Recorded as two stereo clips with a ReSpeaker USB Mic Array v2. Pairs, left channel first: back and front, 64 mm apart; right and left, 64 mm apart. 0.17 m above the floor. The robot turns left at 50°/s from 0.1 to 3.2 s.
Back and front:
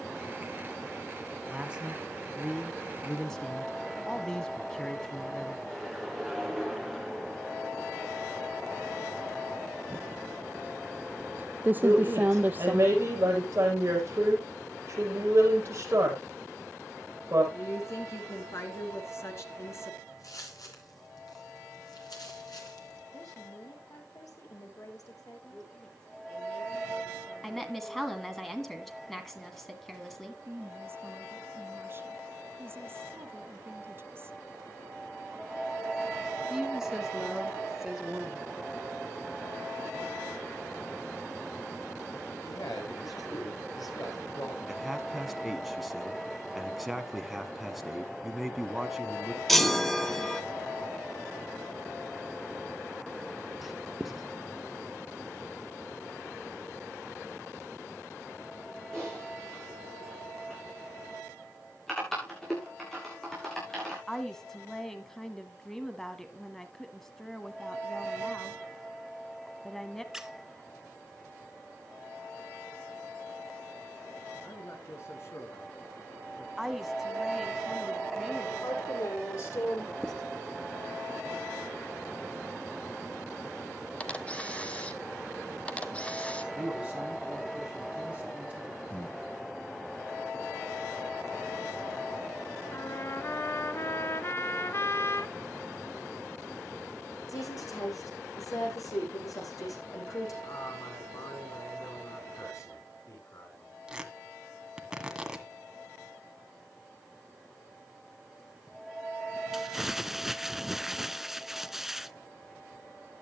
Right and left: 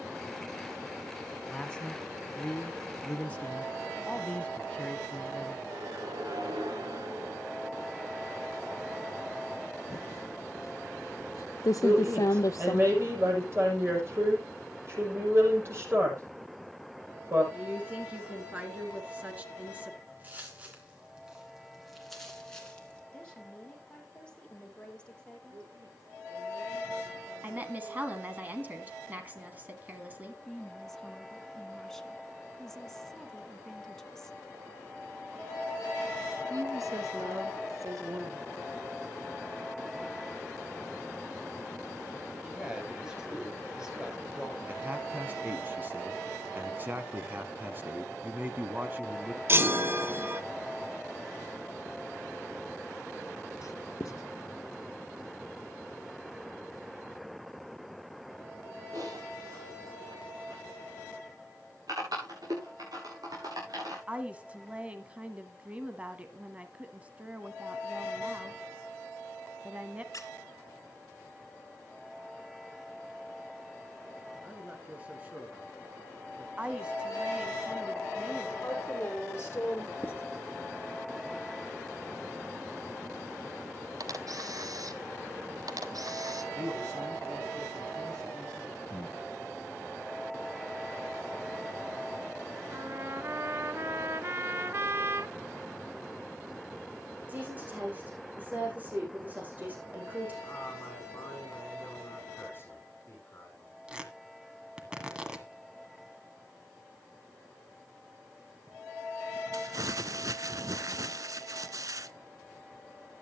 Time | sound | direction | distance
1.5 | a man speaking | 30° right | 1.1 m
5.7 | a whoosh | 95° left | 3 m
9.9 | typing on a keyboard | 60° right | 0.8 m
11.8 | a woman speaking | 45° left | 6.5 m
17.5 | a woman speaking | 155° left | 2.5 m
20.1 | footsteps | 150° left | 5 m
23.1 | a woman speaking | 165° right | 4.5 m
25.5 | a woman speaking | 100° left | 4.5 m
27.4 | a woman speaking | 95° left | 1.8 m
30.4 | a woman speaking | 10° right | 1.5 m
36.5 | a woman speaking | 80° left | 3 m
42.4 | a woman speaking | 170° left | 5 m
44.7 | a man speaking | 85° left | 1.3 m
49.5 | a chime | 95° left | 0.9 m
53.6 | writing | 85° right | 0.6 m
58.9 | typing on a keyboard | 95° left | 7.5 m
64.1 | a woman speaking | 105° left | 1.0 m
70.1 | a squeak | 80° right | 1.4 m
74.4 | a man speaking | 150° left | 2 m
76.6 | a woman speaking | 80° left | 1.2 m
78.6 | a woman speaking | 150° right | 6 m
80.0 | writing | 110° right | 1.7 m
84.0 | a camera shutter | 110° left | 1.1 m
86.5 | a man speaking | 70° left | 8 m
88.9 | breathing | 130° right | 1.4 m
92.7 | a trumpet | 135° left | 0.6 m
97.3 | a woman speaking | 155° left | 8 m
100.4 | a man speaking | 145° right | 8.5 m
103.9 | tearing paper | 50° left | 1.7 m
109.5 | crumpling | 85° left | 0.5 m